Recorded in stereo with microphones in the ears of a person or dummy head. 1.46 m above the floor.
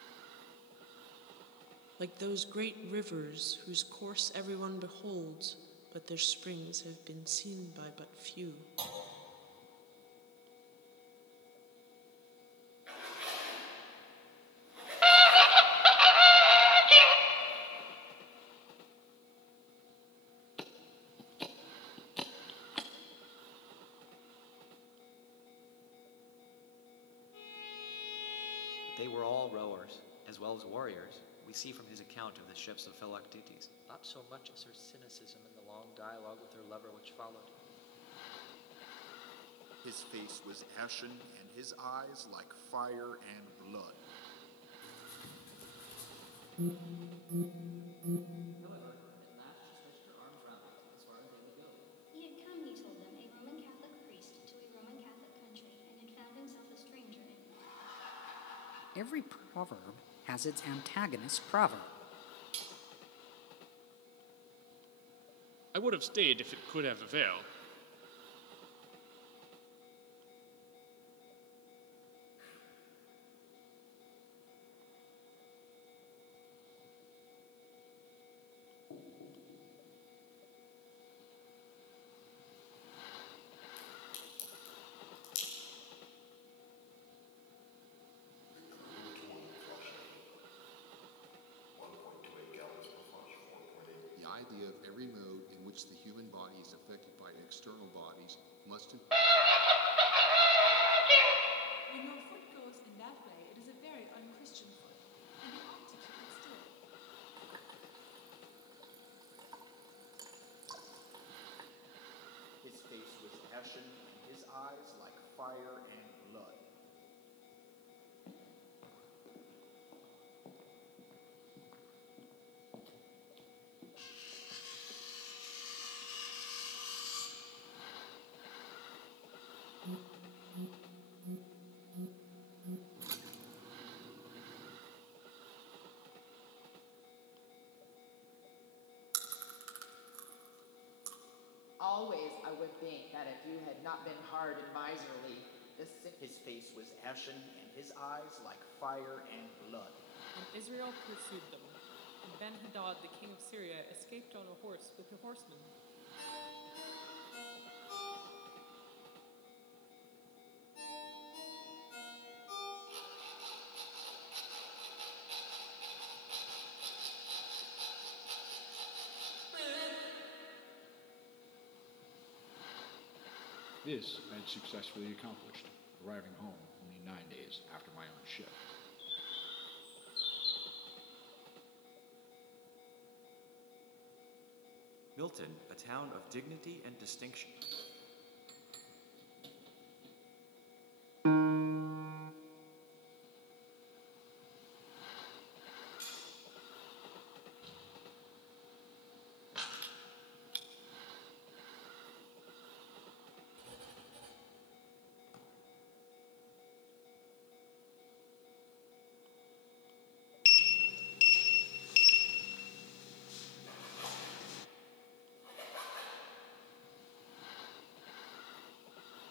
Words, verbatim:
Like those great rivers whose course everyone beholds, but their springs have been seen by but few. They were all rowers, as well as warriors. We see from his account of the ships of Philoctetes. Not so much as her cynicism in the long dialogue with her lover which followed. His face was ashen, and his eyes like fire and blood. However, at last she stretched her arms round them as far as they would go. He had come, he told them, a Roman Catholic priest to a Roman Catholic country, and had found himself a stranger in it. Every proverb has its antagonist proverb. I would have stayed if it could have availed. Of every mode in which the human body is affected by external bodies must... When your foot goes in that way, it is a very unchristian foot, and you ought to keep it still. His face was ashen, and his eyes like fire and blood. Always I would think that if you had not been hard and miserly, the sin- his face was ashen, and his eyes like fire and blood. And Israel pursued them, and Ben-Hadad, the king of Syria, escaped on a horse with the horsemen. This I had successfully accomplished, arriving home only nine days after my own ship. Milton, a town of dignity and distinction.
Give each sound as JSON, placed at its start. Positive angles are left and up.
{"t": 2.0, "sound": "a woman speaking", "side_deg": -55, "distance_m": 1.0}
{"t": 8.8, "sound": "a clunk", "side_deg": -30, "distance_m": 4.5}
{"t": 12.9, "sound": "a zipper", "side_deg": -5, "distance_m": 9.5}
{"t": 15.0, "sound": "a scream", "side_deg": -5, "distance_m": 3.0}
{"t": 20.6, "sound": "ticking", "side_deg": 0, "distance_m": 0.8}
{"t": 27.3, "sound": "a violin", "side_deg": 65, "distance_m": 7.0}
{"t": 28.9, "sound": "a man speaking", "side_deg": 70, "distance_m": 1.1}
{"t": 33.9, "sound": "a man speaking", "side_deg": 0, "distance_m": 1.4}
{"t": 39.8, "sound": "a man speaking", "side_deg": -70, "distance_m": 0.7}
{"t": 44.8, "sound": "writing", "side_deg": 45, "distance_m": 4.0}
{"t": 46.6, "sound": "an alarm", "side_deg": -60, "distance_m": 2.5}
{"t": 48.6, "sound": "a man speaking", "side_deg": -55, "distance_m": 2.0}
{"t": 52.1, "sound": "a woman speaking", "side_deg": 45, "distance_m": 4.5}
{"t": 57.5, "sound": "laughter", "side_deg": 65, "distance_m": 9.5}
{"t": 59.0, "sound": "a man speaking", "side_deg": 50, "distance_m": 0.6}
{"t": 62.5, "sound": "cutlery clinking", "side_deg": -30, "distance_m": 1.3}
{"t": 65.7, "sound": "a man speaking", "side_deg": -45, "distance_m": 0.5}
{"t": 72.4, "sound": "whispering", "side_deg": 90, "distance_m": 6.5}
{"t": 78.9, "sound": "knocking", "side_deg": 80, "distance_m": 3.5}
{"t": 83.8, "sound": "a crack", "side_deg": 70, "distance_m": 7.5}
{"t": 88.5, "sound": "a toilet flushing", "side_deg": 40, "distance_m": 4.0}
{"t": 94.2, "sound": "a man speaking", "side_deg": -80, "distance_m": 1.4}
{"t": 99.1, "sound": "a scream", "side_deg": -5, "distance_m": 6.5}
{"t": 101.9, "sound": "a woman speaking", "side_deg": 60, "distance_m": 2.0}
{"t": 107.4, "sound": "a running tap", "side_deg": -10, "distance_m": 0.7}
{"t": 112.6, "sound": "a man speaking", "side_deg": -15, "distance_m": 2.0}
{"t": 118.3, "sound": "footsteps", "side_deg": 40, "distance_m": 7.0}
{"t": 124.0, "sound": "cutlery clinking", "side_deg": 80, "distance_m": 4.0}
{"t": 129.8, "sound": "an alarm", "side_deg": -65, "distance_m": 1.2}
{"t": 133.0, "sound": "a splash", "side_deg": -20, "distance_m": 0.6}
{"t": 139.1, "sound": "chewing", "side_deg": -80, "distance_m": 2.5}
{"t": 141.8, "sound": "a woman speaking", "side_deg": 75, "distance_m": 1.7}
{"t": 146.2, "sound": "a man speaking", "side_deg": 15, "distance_m": 1.8}
{"t": 150.3, "sound": "a woman speaking", "side_deg": -30, "distance_m": 0.9}
{"t": 156.2, "sound": "a ringtone", "side_deg": 65, "distance_m": 10.0}
{"t": 162.9, "sound": "an alarm clock", "side_deg": -30, "distance_m": 3.0}
{"t": 169.5, "sound": "singing", "side_deg": -60, "distance_m": 3.5}
{"t": 173.8, "sound": "a man speaking", "side_deg": 0, "distance_m": 1.2}
{"t": 179.0, "sound": "a bird", "side_deg": 30, "distance_m": 4.5}
{"t": 185.2, "sound": "a man speaking", "side_deg": -55, "distance_m": 1.0}
{"t": 187.6, "sound": "a bell", "side_deg": -30, "distance_m": 1.8}
{"t": 191.2, "sound": "a piano", "side_deg": -65, "distance_m": 0.8}
{"t": 196.0, "sound": "cutlery clinking", "side_deg": 15, "distance_m": 6.5}
{"t": 197.6, "sound": "crumpling", "side_deg": -5, "distance_m": 6.5}
{"t": 199.7, "sound": "a camera shutter", "side_deg": -10, "distance_m": 1.3}
{"t": 203.6, "sound": "writing", "side_deg": -30, "distance_m": 2.0}
{"t": 205.3, "sound": "a drawer", "side_deg": 80, "distance_m": 4.5}
{"t": 210.4, "sound": "a sliding door", "side_deg": 55, "distance_m": 0.5}
{"t": 213.7, "sound": "a zipper", "side_deg": 15, "distance_m": 7.5}